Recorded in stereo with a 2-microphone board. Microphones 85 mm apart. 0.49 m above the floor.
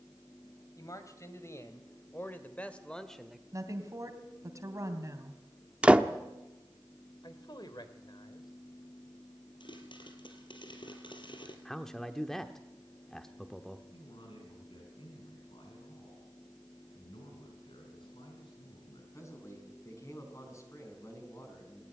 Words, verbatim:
He marched into the inn, ordered the best lunch and the... Nothing for it but to run now. I fully recognize. How shall I do that? Asked Popopo. You were unable to get any reply at all. Nor was there the slightest movement. Presently, they came upon a spring of running water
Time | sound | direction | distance
0.8 | a man speaking | 45° left (ahead or behind) | 2.5 m
3.5 | a woman speaking | 40° right (ahead or behind) | 3 m
5.8 | a door slam | 15° right (ahead or behind) | 0.9 m
7.2 | a man speaking | 55° left (ahead or behind) | 2.5 m
9.6 | a pop | 70° left (ahead or behind) | 3 m
11.7 | a man speaking | 5° left (ahead or behind) | 0.9 m
13.9 | a man speaking | 80° left | 5 m
19.1 | a man speaking | 35° left (ahead or behind) | 5 m